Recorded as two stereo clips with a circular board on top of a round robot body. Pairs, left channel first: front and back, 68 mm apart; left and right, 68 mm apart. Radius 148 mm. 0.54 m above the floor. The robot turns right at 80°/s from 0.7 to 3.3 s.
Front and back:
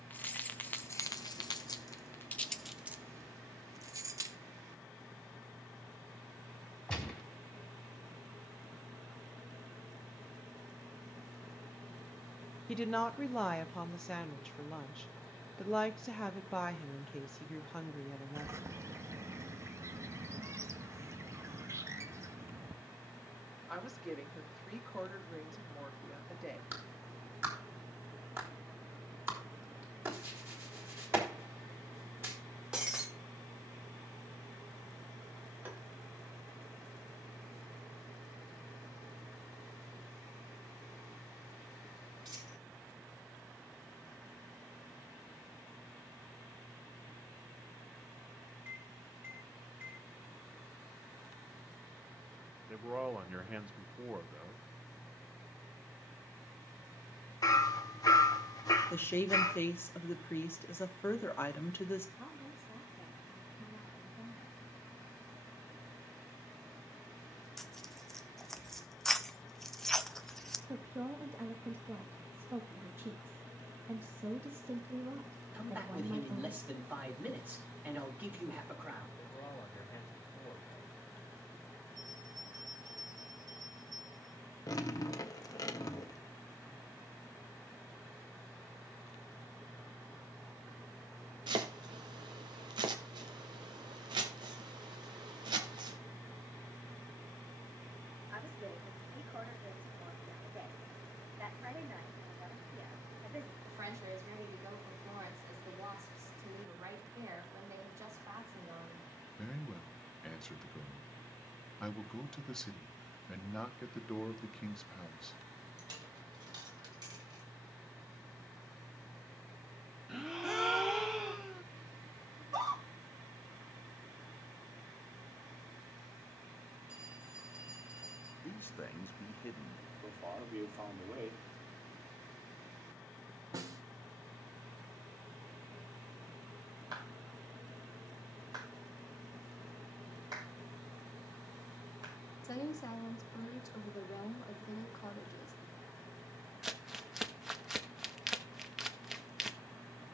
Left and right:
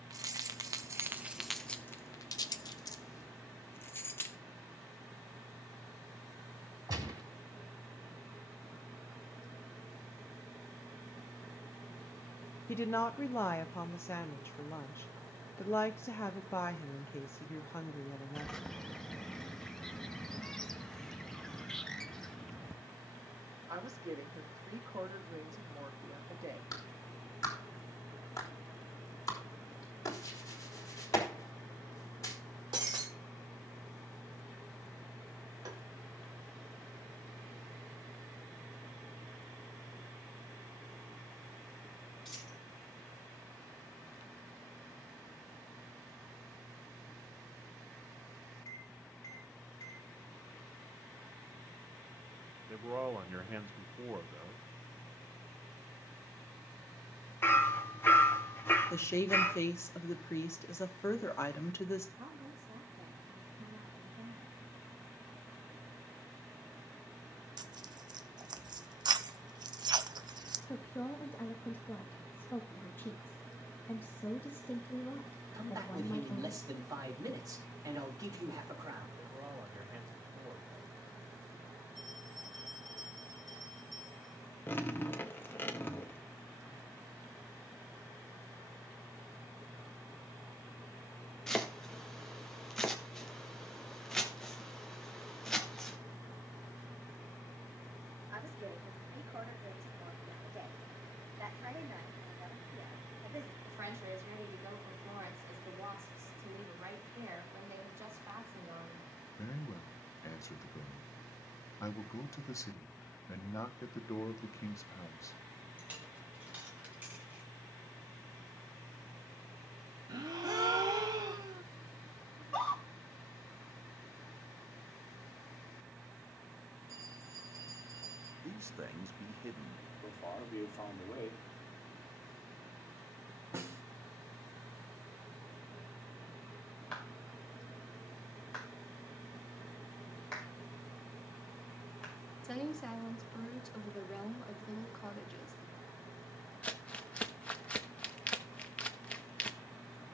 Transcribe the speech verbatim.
He did not rely upon the sandwich for lunch, but liked to have it by him in case he grew hungry at eleven. I was giving her three-quartered rings of morphia a day. They were all on your hands before, though. The shaven face of the priest is a further item to this. Her pure and eloquent blood spoke in her cheeks, and so distinctly wrought. Come that back one with him in less than five minutes, and I'll give you half a crown. They were all on your hands before, though. I was giving her three-quartered rings of morphia a day. That Friday night at eleven p m, I visited. The French are as ready to go from Florence as the wasps to leave a ripe pear when they have just fastened on it. Very well, answered the girl. I will go to the city and knock at the door of the king's palace. These things be hidden. So far, we have found a way. Same sounds brood over the realm of little cottages.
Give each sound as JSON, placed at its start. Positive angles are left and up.
{"t": 0.1, "sound": "keys jangling", "azimuth_deg": -65, "distance_m": 0.9}
{"t": 6.9, "sound": "a gunshot", "azimuth_deg": -80, "distance_m": 4.0}
{"t": 12.7, "sound": "a woman speaking", "azimuth_deg": 75, "distance_m": 0.8}
{"t": 18.4, "sound": "a bird", "azimuth_deg": 165, "distance_m": 0.9}
{"t": 23.7, "sound": "a woman speaking", "azimuth_deg": -90, "distance_m": 1.8}
{"t": 26.7, "sound": "a clap", "azimuth_deg": 125, "distance_m": 3.5}
{"t": 32.7, "sound": "breaking glass", "azimuth_deg": -100, "distance_m": 1.3}
{"t": 35.6, "sound": "tapping", "azimuth_deg": -115, "distance_m": 2.0}
{"t": 42.2, "sound": "a dropped coin", "azimuth_deg": 175, "distance_m": 6.5}
{"t": 48.6, "sound": "a microwave", "azimuth_deg": 125, "distance_m": 3.0}
{"t": 52.7, "sound": "a man speaking", "azimuth_deg": -125, "distance_m": 1.0}
{"t": 57.4, "sound": "hammering", "azimuth_deg": 30, "distance_m": 1.2}
{"t": 58.9, "sound": "a woman speaking", "azimuth_deg": 50, "distance_m": 1.4}
{"t": 62.2, "sound": "a woman speaking", "azimuth_deg": -100, "distance_m": 1.9}
{"t": 67.6, "sound": "tearing paper", "azimuth_deg": -85, "distance_m": 0.5}
{"t": 70.7, "sound": "a woman speaking", "azimuth_deg": 135, "distance_m": 1.6}
{"t": 75.5, "sound": "a man speaking", "azimuth_deg": -115, "distance_m": 4.5}
{"t": 79.2, "sound": "a man speaking", "azimuth_deg": -45, "distance_m": 3.0}
{"t": 82.0, "sound": "a bell", "azimuth_deg": 175, "distance_m": 5.0}
{"t": 84.7, "sound": "dripping", "azimuth_deg": 30, "distance_m": 1.1}
{"t": 91.5, "sound": "chopping", "azimuth_deg": 170, "distance_m": 0.9}
{"t": 98.3, "sound": "a woman speaking", "azimuth_deg": -125, "distance_m": 2.0}
{"t": 103.7, "sound": "a woman speaking", "azimuth_deg": -140, "distance_m": 3.5}
{"t": 109.4, "sound": "a man speaking", "azimuth_deg": 80, "distance_m": 1.1}
{"t": 115.8, "sound": "a dropped coin", "azimuth_deg": -155, "distance_m": 2.0}
{"t": 120.1, "sound": "a gasp", "azimuth_deg": -95, "distance_m": 1.3}
{"t": 122.3, "sound": "a scream", "azimuth_deg": 165, "distance_m": 4.0}
{"t": 126.9, "sound": "a bell", "azimuth_deg": -110, "distance_m": 3.0}
{"t": 128.4, "sound": "a man speaking", "azimuth_deg": -50, "distance_m": 0.9}
{"t": 130.0, "sound": "a man speaking", "azimuth_deg": 125, "distance_m": 2.5}
{"t": 133.5, "sound": "a snare drum", "azimuth_deg": -140, "distance_m": 0.9}
{"t": 136.9, "sound": "a clap", "azimuth_deg": 165, "distance_m": 6.0}
{"t": 142.4, "sound": "a woman speaking", "azimuth_deg": 10, "distance_m": 1.9}
{"t": 146.6, "sound": "crumpling", "azimuth_deg": 105, "distance_m": 1.2}